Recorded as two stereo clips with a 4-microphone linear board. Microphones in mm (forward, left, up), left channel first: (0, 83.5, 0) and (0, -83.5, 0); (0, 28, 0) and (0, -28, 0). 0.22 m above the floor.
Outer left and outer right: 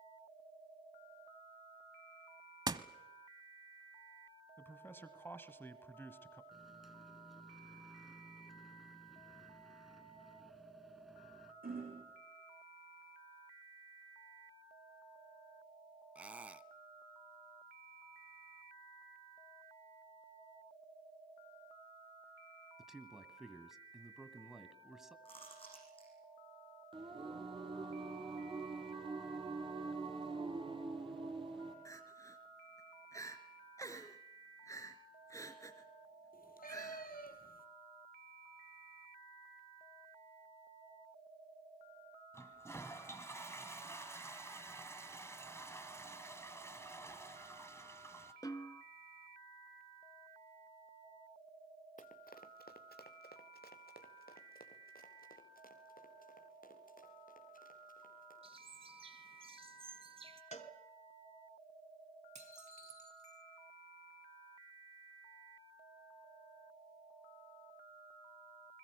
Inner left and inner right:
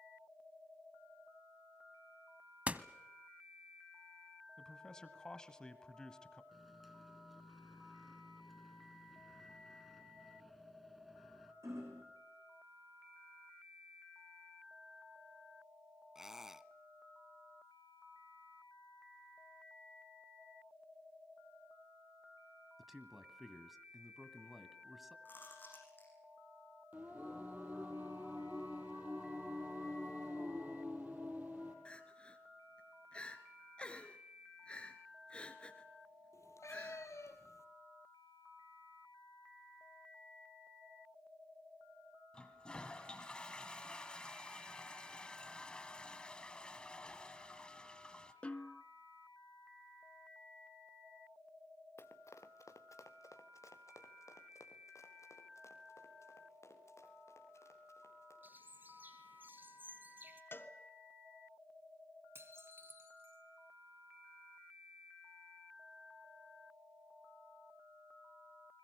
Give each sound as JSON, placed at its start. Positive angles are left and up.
{"t": 2.7, "sound": "a door slam", "side_deg": -30, "distance_m": 1.0}
{"t": 4.6, "sound": "a man speaking", "side_deg": 15, "distance_m": 1.2}
{"t": 6.5, "sound": "a microwave", "side_deg": 0, "distance_m": 2.0}
{"t": 11.6, "sound": "hammering", "side_deg": -70, "distance_m": 7.0}
{"t": 16.1, "sound": "a squeak", "side_deg": -10, "distance_m": 0.7}
{"t": 22.8, "sound": "a man speaking", "side_deg": 0, "distance_m": 1.6}
{"t": 25.2, "sound": "chewing", "side_deg": 35, "distance_m": 7.0}
{"t": 26.9, "sound": "singing", "side_deg": -35, "distance_m": 5.0}
{"t": 31.9, "sound": "crying", "side_deg": 20, "distance_m": 2.0}
{"t": 36.3, "sound": "a cat meowing", "side_deg": 70, "distance_m": 3.0}
{"t": 42.3, "sound": "a toilet flushing", "side_deg": 15, "distance_m": 1.9}
{"t": 48.4, "sound": "a snare drum", "side_deg": 25, "distance_m": 0.7}
{"t": 52.0, "sound": "running footsteps", "side_deg": 55, "distance_m": 1.5}
{"t": 58.4, "sound": "a bird", "side_deg": -40, "distance_m": 1.8}
{"t": 60.5, "sound": "a cowbell", "side_deg": 50, "distance_m": 1.3}
{"t": 62.4, "sound": "dishes clattering", "side_deg": -55, "distance_m": 1.6}